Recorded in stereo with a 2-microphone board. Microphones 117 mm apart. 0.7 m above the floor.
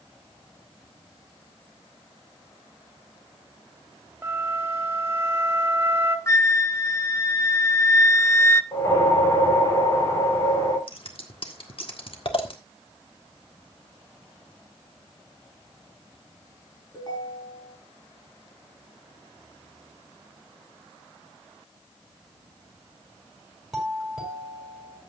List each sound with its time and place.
4.2 s a flute: 20° right (ahead or behind), 1.1 m
6.3 s a flute: 25° left (ahead or behind), 0.6 m
8.7 s a whoosh: 30° left (ahead or behind), 4 m
10.9 s scissors: 55° left (ahead or behind), 1.6 m
16.9 s a ringtone: 40° left (ahead or behind), 5 m
23.7 s a doorbell: 5° right (ahead or behind), 5 m